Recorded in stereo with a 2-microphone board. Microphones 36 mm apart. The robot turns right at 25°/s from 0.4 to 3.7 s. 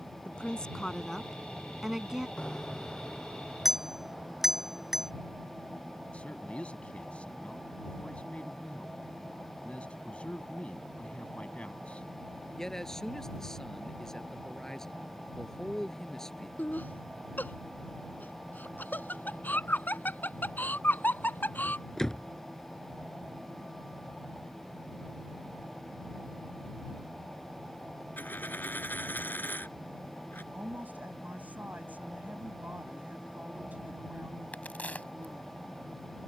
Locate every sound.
0.2 s a woman speaking: 155° left; by 2.3 s 160° right
2.4 s a bicycle bell: 20° left (ahead or behind); by 5.1 s 10° right (ahead or behind)
6.1 s a man speaking: 30° left (ahead or behind)
12.6 s a man speaking: 10° left (ahead or behind)
16.6 s laughter: 60° left (ahead or behind)
22.0 s a door slam: 10° left (ahead or behind)
28.2 s a dropped coin: 60° left (ahead or behind)
30.5 s a woman speaking: 50° right (ahead or behind)
34.5 s a crack: 45° left (ahead or behind)